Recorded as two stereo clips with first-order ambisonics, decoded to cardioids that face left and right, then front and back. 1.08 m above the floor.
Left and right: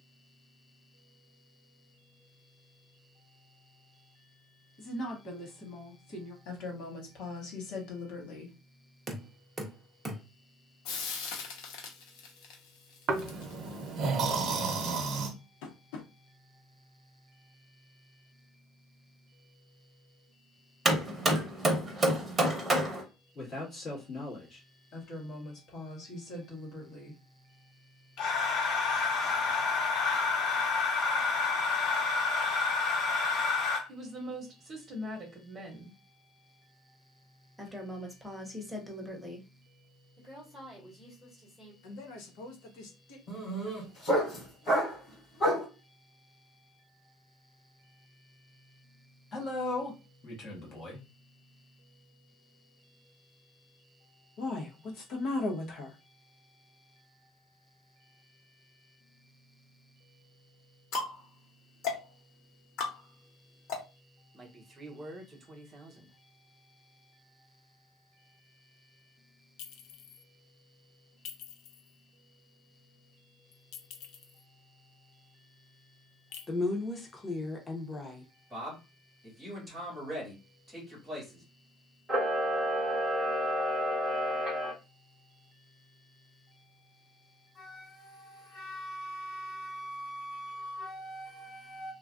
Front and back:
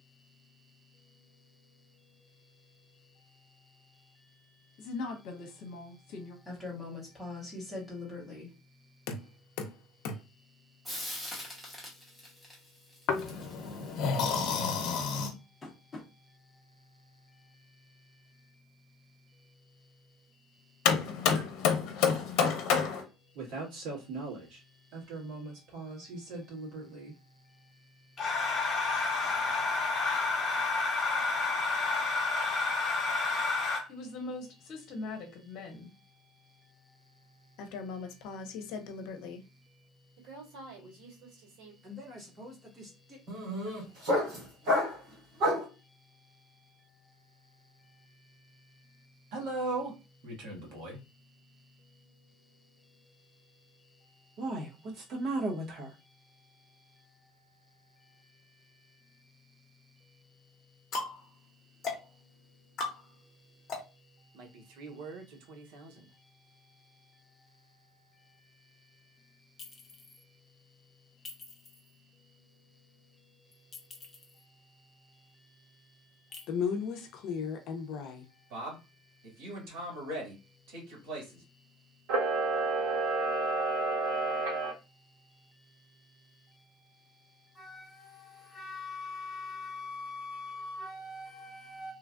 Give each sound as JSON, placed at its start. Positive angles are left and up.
{"t": 4.8, "sound": "a woman speaking", "azimuth_deg": 30, "distance_m": 1.0}
{"t": 6.5, "sound": "a woman speaking", "azimuth_deg": 90, "distance_m": 1.3}
{"t": 9.1, "sound": "knocking", "azimuth_deg": -10, "distance_m": 0.5}
{"t": 10.8, "sound": "frying", "azimuth_deg": 95, "distance_m": 0.9}
{"t": 13.1, "sound": "snoring", "azimuth_deg": -35, "distance_m": 0.7}
{"t": 15.6, "sound": "tapping", "azimuth_deg": 80, "distance_m": 0.8}
{"t": 20.9, "sound": "hammering", "azimuth_deg": -15, "distance_m": 0.7}
{"t": 23.4, "sound": "a man speaking", "azimuth_deg": 160, "distance_m": 1.6}
{"t": 24.9, "sound": "a woman speaking", "azimuth_deg": 145, "distance_m": 1.8}
{"t": 28.2, "sound": "breathing", "azimuth_deg": 70, "distance_m": 1.3}
{"t": 33.9, "sound": "a woman speaking", "azimuth_deg": -35, "distance_m": 0.8}
{"t": 37.6, "sound": "a woman speaking", "azimuth_deg": 0, "distance_m": 0.7}
{"t": 40.2, "sound": "a woman speaking", "azimuth_deg": 165, "distance_m": 1.8}
{"t": 41.8, "sound": "a man speaking", "azimuth_deg": 110, "distance_m": 1.1}
{"t": 43.3, "sound": "a dog barking", "azimuth_deg": 150, "distance_m": 2.0}
{"t": 49.3, "sound": "a man speaking", "azimuth_deg": 155, "distance_m": 1.2}
{"t": 54.4, "sound": "a woman speaking", "azimuth_deg": 130, "distance_m": 1.0}
{"t": 60.9, "sound": "ticking", "azimuth_deg": 55, "distance_m": 1.0}
{"t": 64.3, "sound": "a man speaking", "azimuth_deg": -160, "distance_m": 0.8}
{"t": 69.6, "sound": "a clink", "azimuth_deg": 70, "distance_m": 0.6}
{"t": 76.5, "sound": "a woman speaking", "azimuth_deg": 15, "distance_m": 0.6}
{"t": 78.5, "sound": "a man speaking", "azimuth_deg": 180, "distance_m": 2.0}
{"t": 82.1, "sound": "a camera shutter", "azimuth_deg": 180, "distance_m": 1.6}
{"t": 87.5, "sound": "a flute", "azimuth_deg": 80, "distance_m": 1.2}